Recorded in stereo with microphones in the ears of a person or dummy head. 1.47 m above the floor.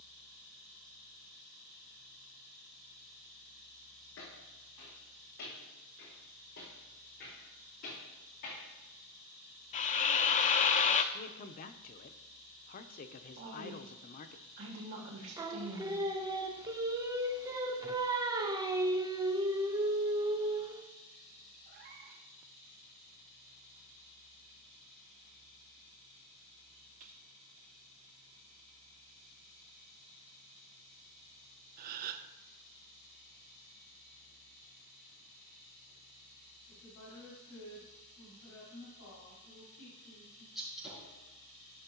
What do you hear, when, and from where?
4.2 s footsteps: 75° left (ahead or behind), 4.5 m; by 8.6 s 50° left (ahead or behind), 5 m
9.7 s a drill: 35° left (ahead or behind), 0.5 m
11.1 s a man speaking: 40° left (ahead or behind), 0.7 m
13.4 s a woman speaking: 75° right (ahead or behind), 2.5 m
15.4 s singing: 25° right (ahead or behind), 0.6 m
21.7 s a cat meowing: 45° right (ahead or behind), 1.3 m
27.0 s keys jangling: 40° right (ahead or behind), 0.6 m
31.8 s a gasp: 45° right (ahead or behind), 0.5 m
36.7 s a woman speaking: 80° left, 4 m
40.5 s a gunshot: centre (ahead or behind), 4.5 m